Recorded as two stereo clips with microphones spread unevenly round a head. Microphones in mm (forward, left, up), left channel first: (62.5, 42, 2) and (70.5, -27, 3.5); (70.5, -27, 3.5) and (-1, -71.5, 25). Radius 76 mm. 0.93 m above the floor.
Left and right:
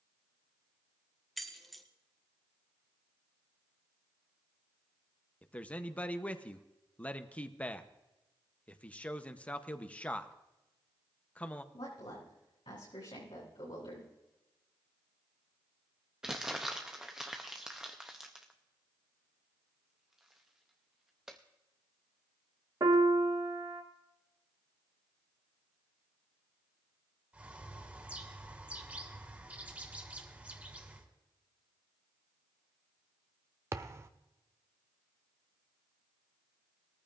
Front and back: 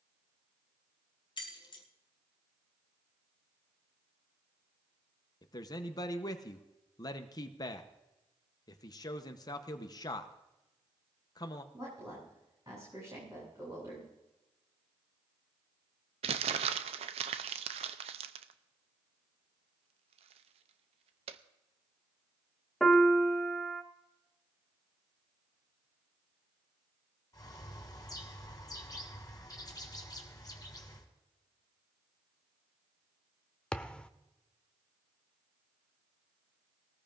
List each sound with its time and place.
1.4 s keys jangling: 5° left, 1.6 m
5.4 s a man speaking: 30° left, 0.8 m
11.7 s a woman speaking: 140° left, 8.5 m
16.2 s crumpling: 170° right, 0.6 m
22.8 s a piano: 55° right, 1.4 m
27.3 s a bird: 15° right, 2.5 m
33.7 s a thud: 60° right, 0.7 m